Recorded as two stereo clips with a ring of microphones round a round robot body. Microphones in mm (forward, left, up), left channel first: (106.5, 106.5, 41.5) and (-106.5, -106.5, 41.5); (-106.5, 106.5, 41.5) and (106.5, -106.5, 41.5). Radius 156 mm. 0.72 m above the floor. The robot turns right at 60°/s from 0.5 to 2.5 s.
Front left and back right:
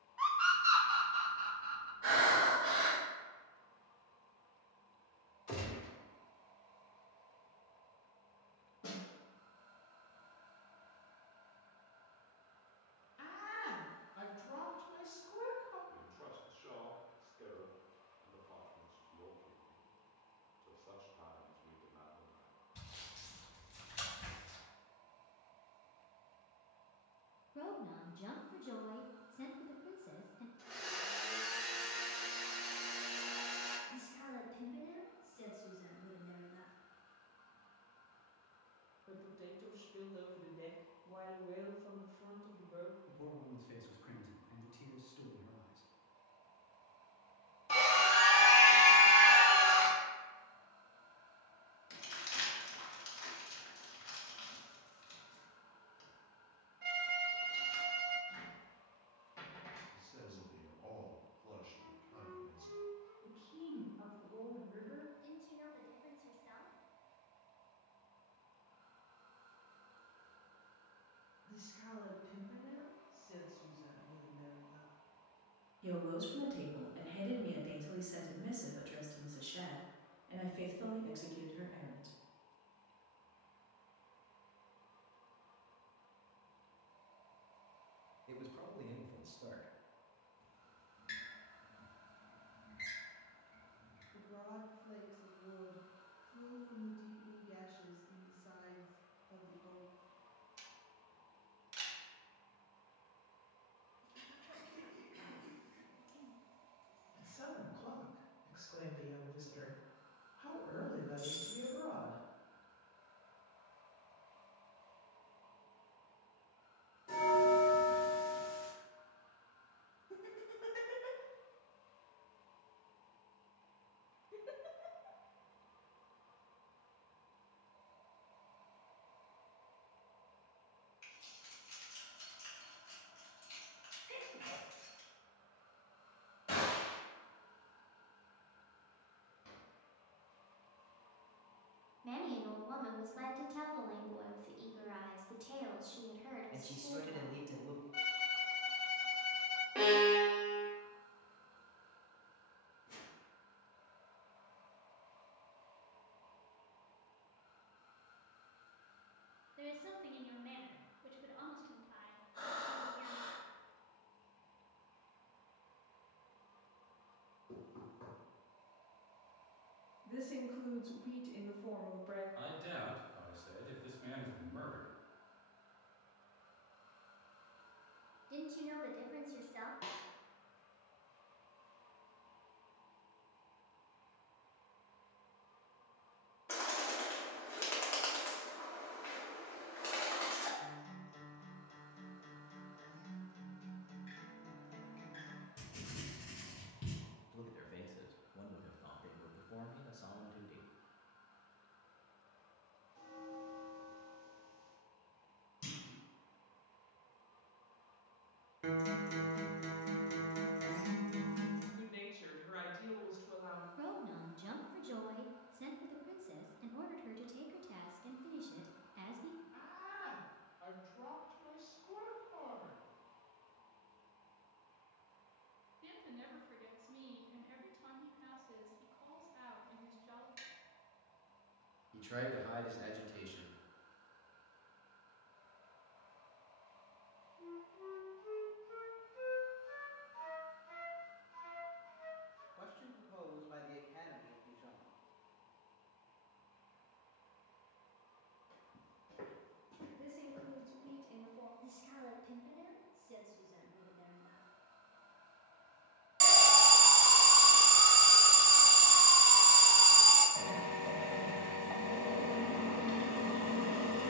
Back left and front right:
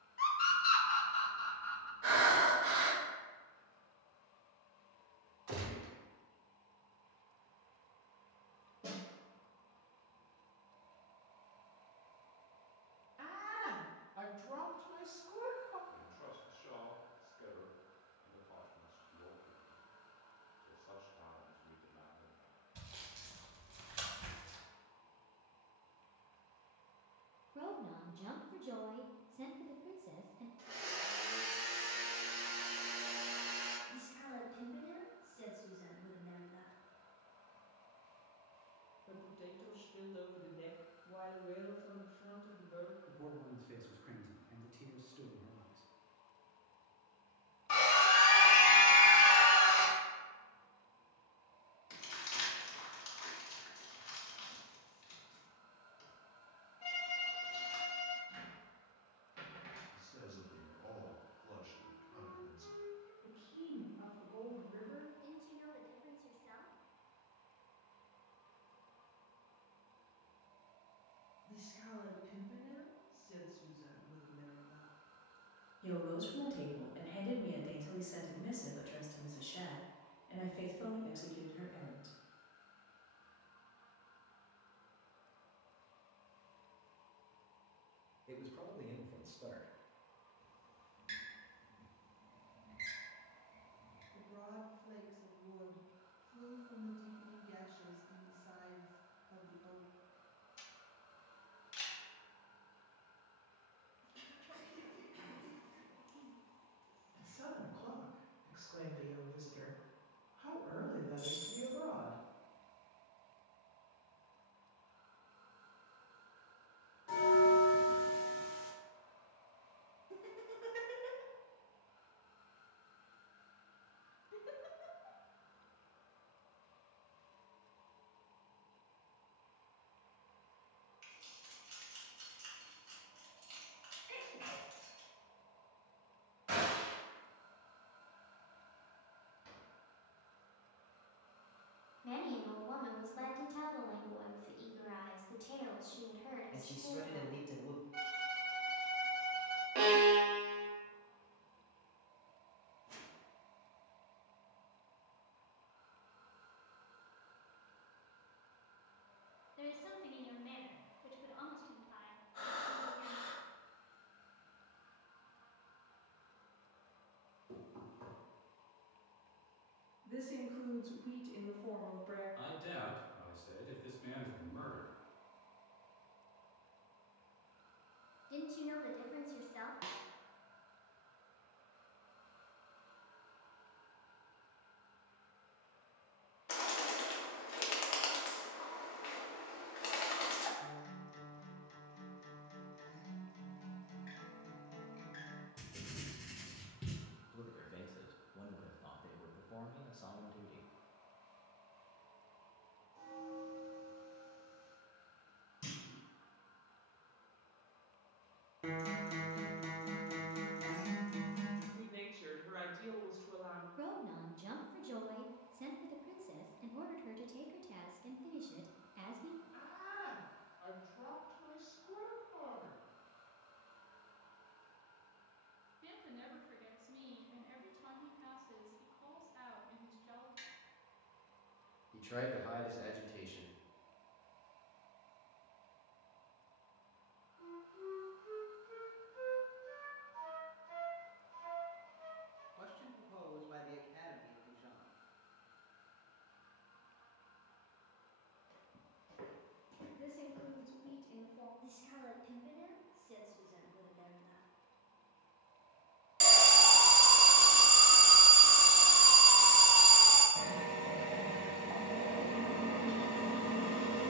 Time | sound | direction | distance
0.2 | a scream | 145° left | 0.6 m
2.0 | breathing | 90° right | 0.7 m
5.5 | a gunshot | 20° right | 1.2 m
8.8 | a snare drum | 15° left | 1.4 m
13.2 | a woman speaking | 10° left | 0.9 m
15.9 | a man speaking | 150° left | 1.3 m
22.8 | sawing | 20° right | 0.9 m
27.6 | a woman speaking | 5° left | 0.5 m
30.6 | a blender | 40° right | 2.0 m
33.9 | a woman speaking | 85° left | 1.7 m
39.1 | a woman speaking | 160° left | 1.0 m
43.1 | a man speaking | 20° left | 1.0 m
47.7 | a scream | 115° left | 1.1 m
51.9 | crumpling | 90° left | 1.2 m
56.8 | a violin | 165° right | 0.6 m
58.3 | a cupboard door | 35° right | 1.6 m
59.9 | a man speaking | 65° right | 1.2 m
61.7 | a flute | 75° right | 1.4 m
63.2 | a woman speaking | 65° right | 1.8 m
65.2 | a woman speaking | straight ahead | 0.9 m
71.5 | a woman speaking | 80° left | 1.1 m
75.8 | a woman speaking | 175° left | 1.3 m
88.3 | a man speaking | 125° right | 0.9 m
90.4 | a squeak | 15° right | 1.0 m
94.1 | a woman speaking | 25° right | 1.9 m
100.6 | a camera shutter | 175° right | 0.9 m
104.0 | throat clearing | 100° right | 0.8 m
107.1 | a woman speaking | 20° right | 1.8 m
111.2 | keys jangling | 90° left | 1.0 m
117.1 | a bell | 110° left | 0.8 m
120.1 | laughter | 35° right | 1.8 m
124.3 | a giggle | 130° left | 0.7 m
131.0 | keys jangling | 15° right | 1.9 m
134.1 | a sneeze | 75° right | 1.1 m
136.5 | a gunshot | 25° right | 1.9 m
139.4 | a drawer | 25° right | 1.8 m
142.0 | a woman speaking | 140° left | 1.3 m
146.5 | a man speaking | 165° right | 1.0 m
147.9 | a violin | 10° left | 0.5 m
149.8 | a violin | 50° right | 0.7 m
152.9 | a whoosh | 20° right | 1.3 m
159.6 | a woman speaking | 165° left | 0.8 m
162.3 | breathing | 120° left | 0.8 m
167.5 | knocking | 20° right | 1.5 m
170.0 | a woman speaking | 45° right | 1.8 m
172.3 | a man speaking | 155° left | 1.5 m
178.3 | a woman speaking | 170° left | 0.8 m
179.8 | a snare drum | 20° right | 0.5 m
186.5 | a bird | 130° left | 0.7 m
190.6 | a guitar | 115° left | 0.8 m
195.6 | writing | 45° left | 1.1 m
197.3 | a man speaking | 70° left | 0.7 m
202.9 | a bell | 125° right | 1.0 m
205.6 | a clunk | 70° left | 1.0 m
208.6 | a guitar | 105° right | 0.8 m
211.8 | a woman speaking | 35° left | 1.0 m
213.8 | a woman speaking | 95° right | 0.7 m
219.5 | a woman speaking | 105° left | 1.5 m
225.8 | a woman speaking | 90° right | 0.9 m
230.4 | tapping | 105° right | 1.1 m
231.9 | a man speaking | 145° right | 0.9 m
237.4 | a flute | 45° right | 1.7 m
242.6 | a man speaking | 35° right | 1.0 m
248.5 | footsteps | 10° right | 1.2 m
249.9 | a woman speaking | 175° left | 0.8 m
251.6 | a woman speaking | 110° right | 1.0 m
256.2 | an alarm | 95° right | 0.7 m
260.4 | a drill | 25° left | 1.2 m